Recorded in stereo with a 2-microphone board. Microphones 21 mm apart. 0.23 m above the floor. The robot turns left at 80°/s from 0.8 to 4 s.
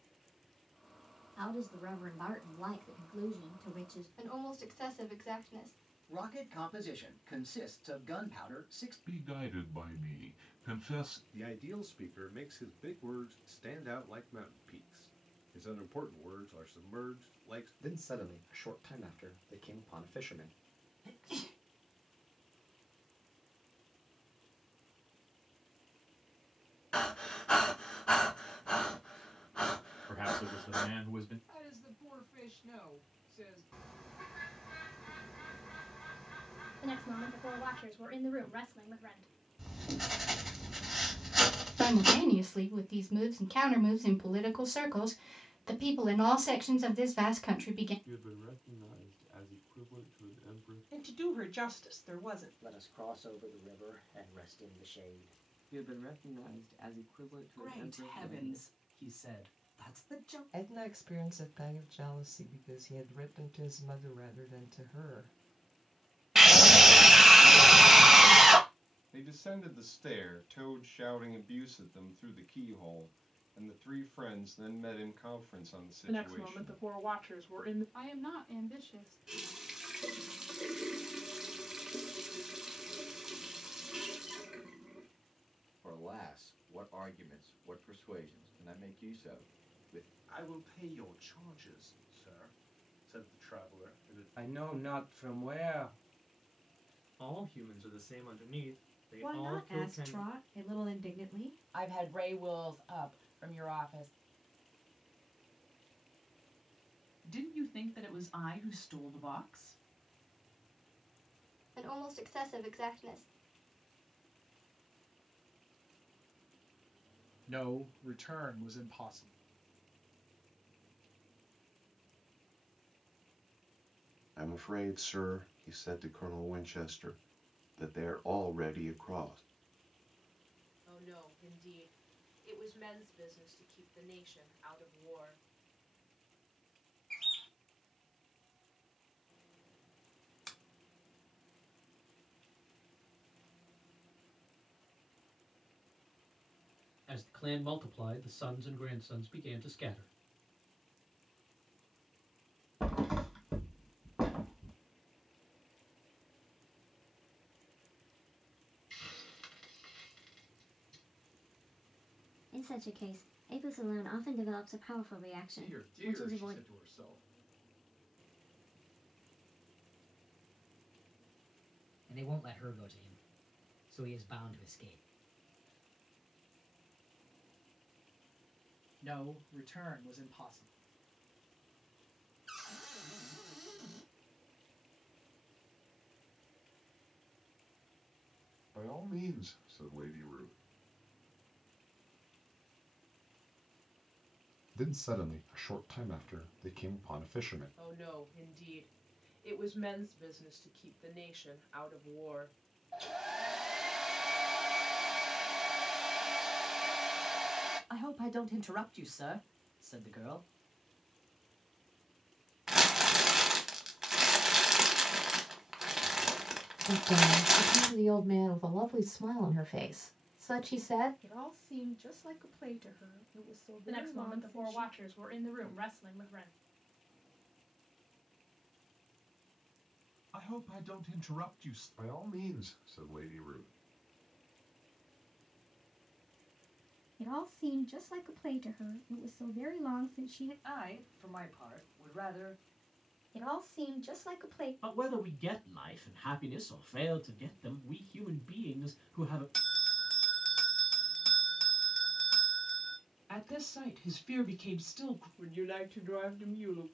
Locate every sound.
1.4 s a woman speaking: 75° right, 1.7 m; by 4.1 s 75° left, 1.7 m
4.2 s a woman speaking: 40° left (ahead or behind), 1.8 m
6.1 s a man speaking: 35° left (ahead or behind), 1.2 m
9.1 s a man speaking: 30° right (ahead or behind), 1.1 m
11.3 s a man speaking: 10° right (ahead or behind), 1.0 m
17.8 s a man speaking: 25° left (ahead or behind), 1.0 m
21.1 s a sneeze: 30° right (ahead or behind), 1.3 m
26.9 s breathing: 60° left (ahead or behind), 0.9 m
30.1 s a man speaking: 40° left (ahead or behind), 1.7 m
31.5 s a woman speaking: 35° left (ahead or behind), 1.6 m
33.7 s a bird: 45° left (ahead or behind), 1.4 m
36.8 s a woman speaking: 25° left (ahead or behind), 1.5 m
39.6 s writing: centre (ahead or behind), 0.9 m
41.8 s a woman speaking: 20° right (ahead or behind), 1.0 m
48.0 s a man speaking: 30° left (ahead or behind), 2.0 m
50.9 s a woman speaking: 20° left (ahead or behind), 1.1 m
52.6 s a man speaking: 5° left (ahead or behind), 1.0 m
55.7 s a man speaking: 30° left (ahead or behind), 1.6 m
57.6 s a man speaking: 40° left (ahead or behind), 1.6 m
60.5 s a woman speaking: 20° right (ahead or behind), 1.3 m
66.3 s a scream: 20° right (ahead or behind), 1.1 m
69.1 s a man speaking: 15° left (ahead or behind), 1.1 m
76.1 s a woman speaking: 10° right (ahead or behind), 1.4 m
77.9 s a woman speaking: 35° left (ahead or behind), 1.8 m
79.3 s a running tap: 30° right (ahead or behind), 1.0 m
85.8 s a man speaking: 35° left (ahead or behind), 1.1 m
90.3 s a man speaking: 20° left (ahead or behind), 1.3 m
94.4 s a man speaking: 20° right (ahead or behind), 1.0 m
97.2 s a man speaking: 35° left (ahead or behind), 1.6 m
99.2 s a woman speaking: 5° left (ahead or behind), 1.6 m
101.7 s a woman speaking: 30° right (ahead or behind), 1.0 m
107.2 s a woman speaking: 40° left (ahead or behind), 1.4 m
111.8 s a woman speaking: 30° right (ahead or behind), 1.2 m
117.5 s a man speaking: 15° right (ahead or behind), 1.0 m
124.4 s a man speaking: centre (ahead or behind), 1.1 m
130.9 s a woman speaking: 5° left (ahead or behind), 1.7 m
137.1 s a bird: 20° left (ahead or behind), 1.1 m
140.5 s a finger snap: 15° left (ahead or behind), 1.0 m
147.1 s a man speaking: 35° left (ahead or behind), 2 m
152.8 s a thud: centre (ahead or behind), 1.3 m
158.9 s a hiss: 35° left (ahead or behind), 1.6 m
162.5 s a woman speaking: 30° left (ahead or behind), 1.3 m
165.6 s a man speaking: 25° left (ahead or behind), 1.6 m
172.1 s a man speaking: 45° left (ahead or behind), 2 m
179.0 s a man speaking: 35° left (ahead or behind), 1.2 m
182.5 s a cupboard door: 5° right (ahead or behind), 1.4 m
188.7 s a man speaking: 10° left (ahead or behind), 1.5 m
194.8 s a man speaking: 25° right (ahead or behind), 1.1 m
197.8 s a woman speaking: centre (ahead or behind), 1.2 m
202.9 s a hair dryer: 20° right (ahead or behind), 0.6 m
207.9 s a man speaking: 10° right (ahead or behind), 0.9 m
212.7 s crumpling: 20° right (ahead or behind), 0.7 m
216.9 s a woman speaking: 25° right (ahead or behind), 1.4 m
221.2 s a woman speaking: 35° left (ahead or behind), 1.1 m
223.9 s a woman speaking: 10° left (ahead or behind), 1.0 m
230.3 s a man speaking: 40° left (ahead or behind), 2 m
232.0 s a man speaking: 30° left (ahead or behind), 2 m
237.2 s a woman speaking: 30° left (ahead or behind), 1.4 m
240.6 s a man speaking: 10° left (ahead or behind), 1.5 m
243.3 s a woman speaking: 20° left (ahead or behind), 1.2 m
244.8 s a man speaking: 40° left (ahead or behind), 2.5 m
249.5 s a bell: 20° left (ahead or behind), 0.6 m
253.3 s a woman speaking: 20° left (ahead or behind), 1.6 m
255.4 s a woman speaking: 5° right (ahead or behind), 1.4 m